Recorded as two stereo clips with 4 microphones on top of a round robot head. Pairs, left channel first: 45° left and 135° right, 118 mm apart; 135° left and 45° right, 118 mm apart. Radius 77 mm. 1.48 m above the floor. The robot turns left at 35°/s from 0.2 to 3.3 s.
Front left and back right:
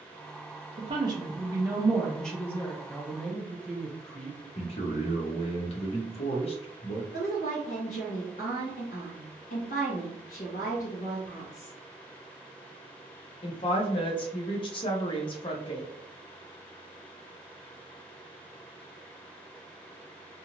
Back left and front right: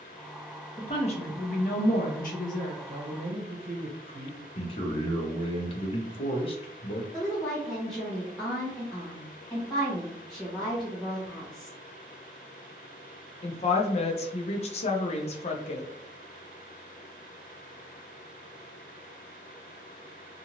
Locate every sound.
0.8 s a woman speaking: straight behind, 0.5 m; by 2.8 s 110° left, 0.5 m
2.9 s a man speaking: 25° right, 0.9 m; by 4.5 s 40° right, 0.9 m
4.5 s a man speaking: 90° left, 0.8 m
7.1 s a woman speaking: 45° left, 1.0 m
13.4 s a woman speaking: 95° left, 0.6 m